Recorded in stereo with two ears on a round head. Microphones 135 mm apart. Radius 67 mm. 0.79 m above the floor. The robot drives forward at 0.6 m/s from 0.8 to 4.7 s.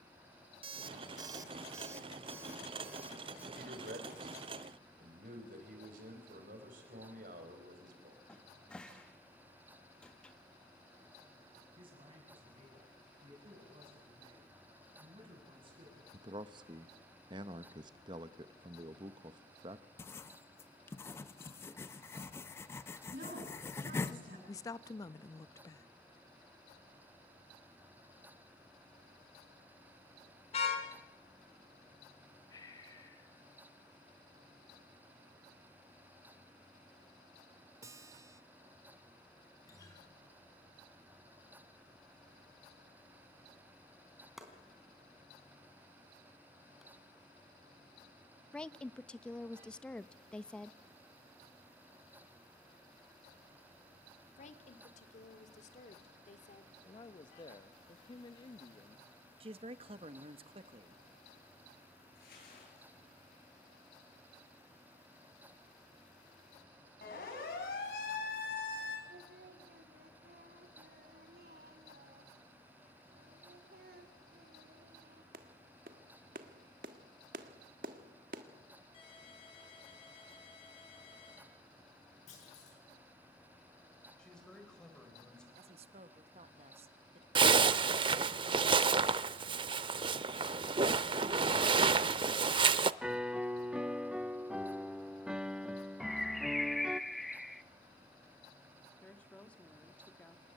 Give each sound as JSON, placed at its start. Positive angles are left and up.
{"t": 0.6, "sound": "an alarm clock", "side_deg": -40, "distance_m": 0.7}
{"t": 3.5, "sound": "a man speaking", "side_deg": -75, "distance_m": 4.5}
{"t": 8.3, "sound": "a cupboard door", "side_deg": 5, "distance_m": 1.4}
{"t": 11.8, "sound": "a man speaking", "side_deg": -40, "distance_m": 7.5}
{"t": 16.1, "sound": "a man speaking", "side_deg": -30, "distance_m": 0.9}
{"t": 20.0, "sound": "writing", "side_deg": 15, "distance_m": 0.7}
{"t": 23.1, "sound": "a woman speaking", "side_deg": -75, "distance_m": 9.5}
{"t": 24.5, "sound": "a woman speaking", "side_deg": 25, "distance_m": 0.7}
{"t": 30.5, "sound": "a car horn", "side_deg": 45, "distance_m": 4.5}
{"t": 32.5, "sound": "breathing", "side_deg": 30, "distance_m": 3.0}
{"t": 37.8, "sound": "a guitar", "side_deg": -25, "distance_m": 1.5}
{"t": 39.7, "sound": "a guitar", "side_deg": 25, "distance_m": 5.0}
{"t": 44.4, "sound": "chopping", "side_deg": 0, "distance_m": 3.5}
{"t": 46.9, "sound": "a squeak", "side_deg": 0, "distance_m": 5.0}
{"t": 48.5, "sound": "a woman speaking", "side_deg": 5, "distance_m": 0.5}
{"t": 54.4, "sound": "a woman speaking", "side_deg": 55, "distance_m": 1.8}
{"t": 56.9, "sound": "a man speaking", "side_deg": 30, "distance_m": 0.6}
{"t": 59.4, "sound": "a man speaking", "side_deg": -40, "distance_m": 0.8}
{"t": 62.1, "sound": "crumpling", "side_deg": 70, "distance_m": 9.5}
{"t": 67.0, "sound": "a siren", "side_deg": 75, "distance_m": 5.5}
{"t": 69.1, "sound": "singing", "side_deg": -75, "distance_m": 2.0}
{"t": 75.3, "sound": "a clap", "side_deg": -65, "distance_m": 1.6}
{"t": 78.9, "sound": "a ringtone", "side_deg": 35, "distance_m": 10.0}
{"t": 82.3, "sound": "a clunk", "side_deg": 55, "distance_m": 7.0}
{"t": 84.2, "sound": "a man speaking", "side_deg": 5, "distance_m": 4.5}
{"t": 85.5, "sound": "a woman speaking", "side_deg": -45, "distance_m": 1.0}
{"t": 87.3, "sound": "a zipper", "side_deg": -35, "distance_m": 0.5}
{"t": 93.0, "sound": "a piano", "side_deg": -5, "distance_m": 0.5}
{"t": 96.0, "sound": "a bird", "side_deg": 0, "distance_m": 0.7}
{"t": 99.0, "sound": "a woman speaking", "side_deg": 10, "distance_m": 1.6}